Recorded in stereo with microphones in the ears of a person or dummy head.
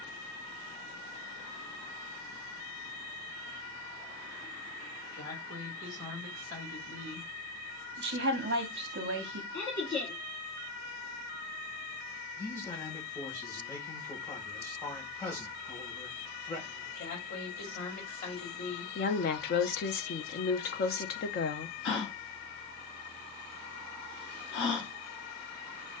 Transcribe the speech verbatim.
Dad waved his arm excitedly. She hadn't liked the way he... And it begins! These dynamic forces making for progress are at present, however, threatened. Jack waved his arm excitedly. Young Matt rose to his feet and moved closer to the girl.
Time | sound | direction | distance
5.1 | a woman speaking | 25° left (ahead or behind) | 1.7 m
8.0 | a woman speaking | 55° right (ahead or behind) | 0.5 m
9.5 | a woman speaking | 60° left (ahead or behind) | 1.8 m
12.4 | a man speaking | 10° left (ahead or behind) | 1.1 m
17.0 | a woman speaking | 50° left (ahead or behind) | 2.0 m
18.9 | a woman speaking | 45° left (ahead or behind) | 0.6 m
21.9 | a gasp | 50° left (ahead or behind) | 1.1 m